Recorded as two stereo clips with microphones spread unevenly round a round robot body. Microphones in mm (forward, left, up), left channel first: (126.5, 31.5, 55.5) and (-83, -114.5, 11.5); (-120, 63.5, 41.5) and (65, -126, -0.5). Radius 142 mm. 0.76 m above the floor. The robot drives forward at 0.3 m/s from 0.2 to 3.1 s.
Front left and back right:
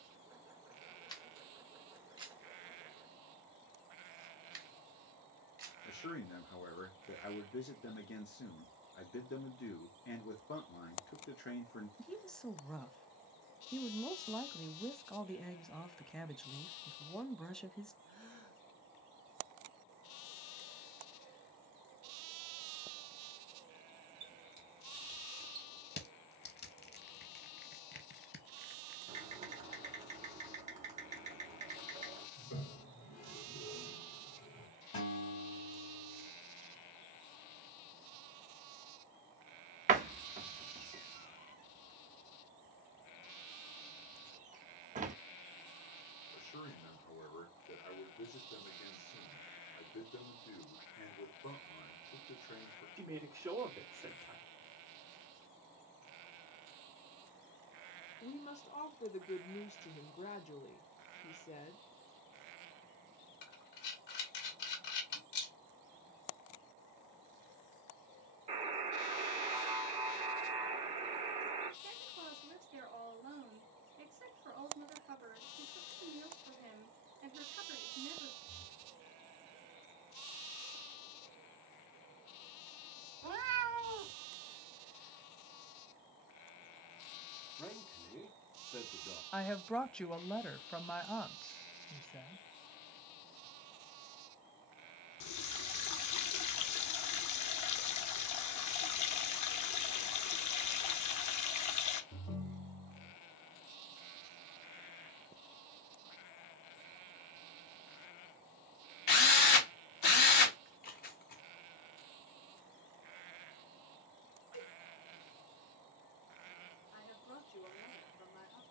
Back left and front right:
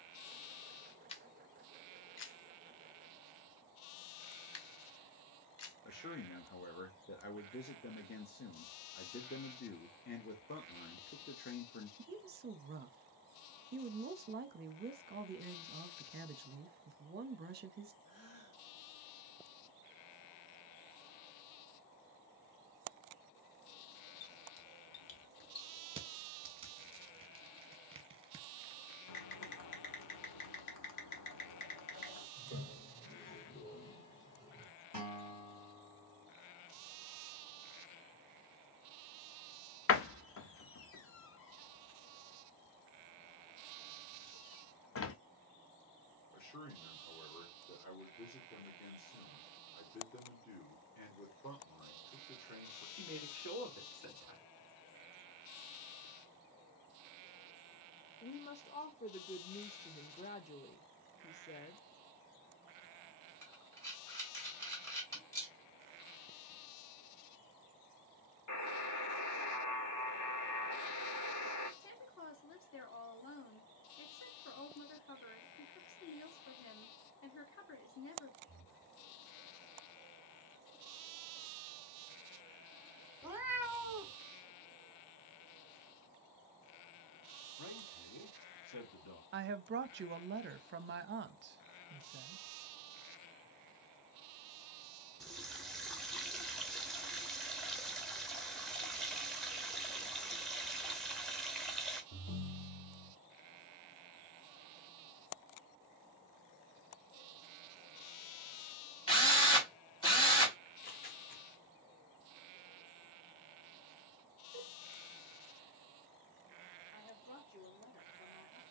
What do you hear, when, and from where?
1.1 s a camera shutter: 90° left, 0.5 m; by 5.8 s 150° left, 0.8 m
5.8 s a man speaking: 80° left, 0.7 m
12.0 s a woman speaking: 60° right, 0.6 m
18.0 s a gasp: 110° left, 1.7 m
24.2 s a squeak: 140° left, 1.2 m
25.9 s crushing: 5° right, 0.9 m
29.1 s typing on a keyboard: 150° left, 1.3 m
32.4 s a toilet flushing: 75° left, 2 m
34.9 s a guitar: 80° left, 2.5 m
39.9 s a door slam: 170° left, 0.7 m
46.3 s a man speaking: 75° left, 1.6 m
53.0 s a woman speaking: 145° left, 1.9 m
58.2 s a woman speaking: 85° left, 0.5 m
63.4 s breathing: 50° left, 1.7 m
68.5 s a buzzer: 150° left, 2.0 m
71.8 s a woman speaking: 175° left, 1.6 m
78.5 s breathing: 175° left, 2.5 m
83.2 s a cat meowing: 130° right, 1.0 m
87.6 s a man speaking: 120° left, 1.2 m
89.3 s a woman speaking: 60° right, 0.5 m
95.2 s a running tap: 40° left, 0.7 m
102.1 s a ringtone: 85° left, 0.8 m
109.1 s a drill: 60° left, 1.9 m
110.7 s tearing paper: 85° left, 0.6 m
114.5 s a cowbell: 60° left, 1.4 m
116.9 s a woman speaking: 75° left, 1.4 m